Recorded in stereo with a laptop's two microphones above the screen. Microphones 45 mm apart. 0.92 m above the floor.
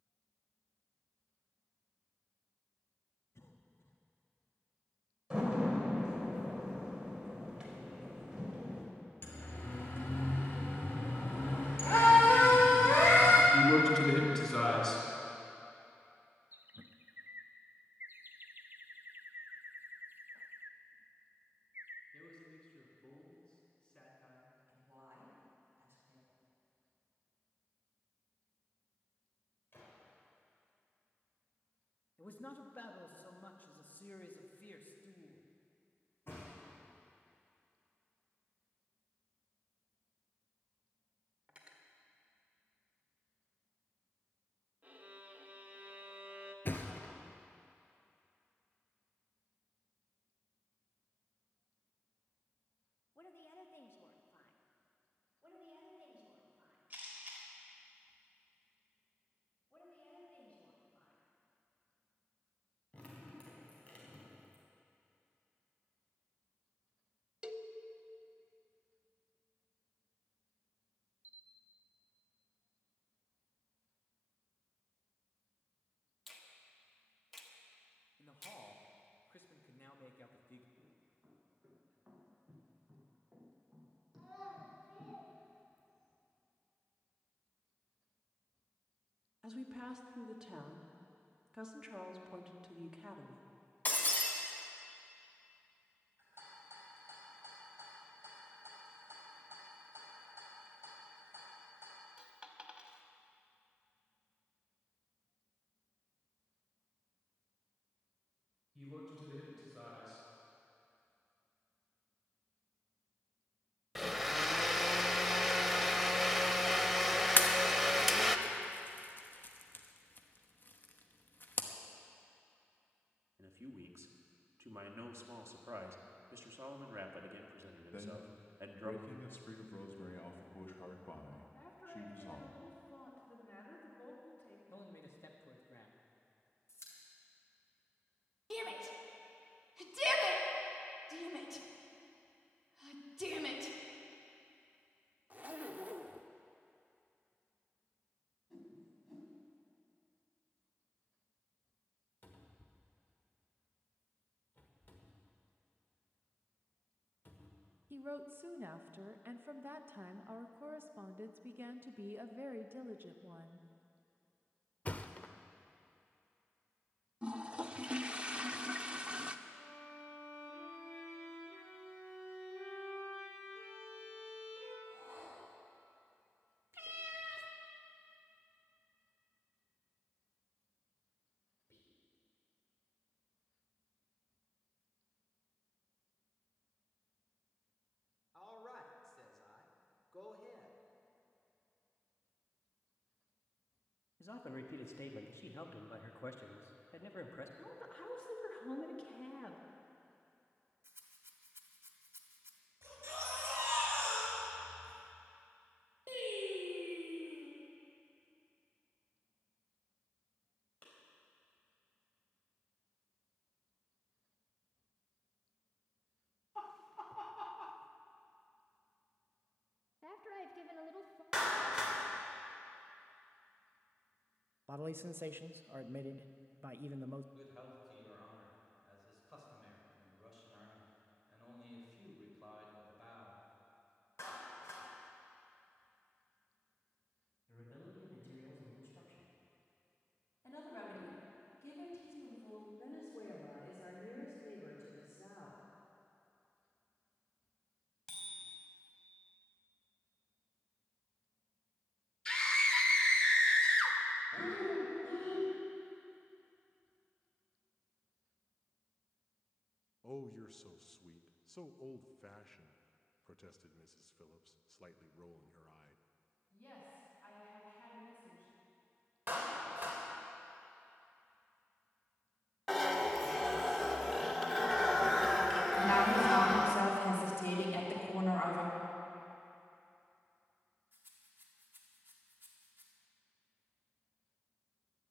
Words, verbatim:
He looked into the hypnotist's eyes. There was a mixture of boldness, satire, and why? Asked him. It was not a battle so much as a series of fierce duels. What are the other things you weren't fine? What are the other things you weren't fine? What are the other things you weren't fine? In the hall, Crispin could now make out the figure. As we passed through the town, Cousin Charles pointed to the academy. He looked into the hypnotist's eyes. In a few weeks, to my no small surprise, Mister Solomon Rapid again presented himself then, and breaking a sprig of rosemary off a bush hard by, she was on. Helen made a step towards Graham. Damn it! Damn it! Damn it! Damn it! He wrote soon after, and from that time our correspondence began to be a very diligent one. All right, says I. Go ahead. His often repeated statement that she helped him by her questions had never impressed me. How, how was her home in a cab? After I've given a little... Bodily sensations are admitted by even the most... Good health to your honor, as is customary in the Russian army, and only a few replied with a bow. Durability of materials and construction. Another remedy. Give a teaspoonful. Venezuela is our nearest neighbor to the south. Oh, you're so sweet, so old-fashioned, protested Missus Phillips, slightly rolling her eye. Yes, I have had a message. Now he found himself hesitating at the corner of a...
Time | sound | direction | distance
3.4 | a cough | 75° left (ahead or behind) | 1.4 m
5.3 | a door slam | 20° right (ahead or behind) | 4 m
9.2 | a siren | 55° left (ahead or behind) | 2.5 m
13.5 | a man speaking | 15° left (ahead or behind) | 2 m
16.5 | a bird | 45° right (ahead or behind) | 0.6 m
22.1 | a man speaking | 25° left (ahead or behind) | 2.5 m
24.7 | a woman speaking | 50° right (ahead or behind) | 5 m
29.7 | a gunshot | 50° left (ahead or behind) | 4.5 m
32.2 | a man speaking | 40° left (ahead or behind) | 1.5 m
36.3 | a thud | 50° left (ahead or behind) | 6.5 m
41.5 | cutlery clinking | 25° right (ahead or behind) | 1.8 m
44.8 | a violin | 35° right (ahead or behind) | 0.8 m
46.6 | a thud | 45° left (ahead or behind) | 1.6 m
53.1 | a woman speaking | 60° left (ahead or behind) | 1.2 m
55.4 | a woman speaking | 30° right (ahead or behind) | 4 m
56.9 | a camera shutter | 35° right (ahead or behind) | 3.5 m
59.7 | a woman speaking | 30° left (ahead or behind) | 2.5 m
62.9 | dripping | 25° left (ahead or behind) | 3.5 m
67.4 | a cowbell | 20° right (ahead or behind) | 0.8 m
71.2 | a camera shutter | 50° right (ahead or behind) | 0.7 m
76.3 | a finger snap | 5° left (ahead or behind) | 1.2 m
78.2 | a man speaking | 45° left (ahead or behind) | 1.5 m
80.8 | footsteps | 30° right (ahead or behind) | 6 m
84.1 | a child speaking | 5° right (ahead or behind) | 6.5 m
89.4 | a woman speaking | 15° right (ahead or behind) | 1.7 m
93.8 | breaking glass | 40° left (ahead or behind) | 1.8 m
96.2 | a rattle | 55° right (ahead or behind) | 5 m
102.2 | a dropped coin | 20° right (ahead or behind) | 1.0 m
108.8 | a man speaking | centre (ahead or behind) | 5.5 m
114.0 | a blender | 5° right (ahead or behind) | 0.7 m
117.4 | a pop | 45° left (ahead or behind) | 1.0 m
123.4 | a man speaking | 75° right (ahead or behind) | 1.3 m
127.9 | a man speaking | 50° left (ahead or behind) | 1.5 m
131.5 | a woman speaking | 50° left (ahead or behind) | 2.5 m
134.7 | a man speaking | 70° left (ahead or behind) | 1.5 m
136.7 | a pop | 75° left (ahead or behind) | 2.5 m
138.5 | a shout | 5° right (ahead or behind) | 3 m
145.3 | a zipper | 40° right (ahead or behind) | 0.8 m
148.5 | a whoosh | centre (ahead or behind) | 3.5 m
152.2 | a cupboard door | 45° left (ahead or behind) | 1.3 m
157.9 | a woman speaking | 50° right (ahead or behind) | 0.7 m
164.8 | a thud | 30° left (ahead or behind) | 0.7 m
167.2 | a toilet flushing | 25° right (ahead or behind) | 0.7 m
169.5 | a violin | 60° left (ahead or behind) | 5 m
174.9 | a whoosh | 35° right (ahead or behind) | 5 m
176.7 | a cat meowing | 65° right (ahead or behind) | 1.1 m
181.7 | whispering | 65° left (ahead or behind) | 3.5 m
188.3 | a man speaking | 5° left (ahead or behind) | 2.5 m
194.2 | a man speaking | 75° left (ahead or behind) | 1.1 m
197.6 | a woman speaking | 30° left (ahead or behind) | 1.1 m
200.8 | a rattle | 65° right (ahead or behind) | 1.4 m
202.8 | a baby crying | 55° right (ahead or behind) | 7 m
206.1 | singing | 45° right (ahead or behind) | 4 m
210.8 | a clap | 30° left (ahead or behind) | 4 m
216.6 | laughter | 5° left (ahead or behind) | 0.6 m
220.0 | a woman speaking | 5° right (ahead or behind) | 0.7 m
221.3 | a clap | 15° right (ahead or behind) | 3.5 m
224.7 | a man speaking | 55° right (ahead or behind) | 0.6 m
227.3 | a man speaking | 5° right (ahead or behind) | 5 m
234.2 | a clap | 80° left | 3 m
237.5 | a man speaking | 50° left (ahead or behind) | 6.5 m
240.4 | a woman speaking | 65° left (ahead or behind) | 5.5 m
242.8 | a woman speaking | 85° left | 2.5 m
248.1 | a bicycle bell | 10° left (ahead or behind) | 4 m
252.2 | a scream | 15° left (ahead or behind) | 2.5 m
254.3 | breathing | 55° left (ahead or behind) | 3.5 m
260.0 | a man speaking | 5° left (ahead or behind) | 0.7 m
266.5 | a woman speaking | 35° left (ahead or behind) | 6.5 m
269.3 | a clap | 40° right (ahead or behind) | 3 m
272.7 | a zipper | 5° left (ahead or behind) | 1.0 m
275.8 | a woman speaking | 55° left (ahead or behind) | 3 m
280.9 | a rattle | 45° right (ahead or behind) | 2 m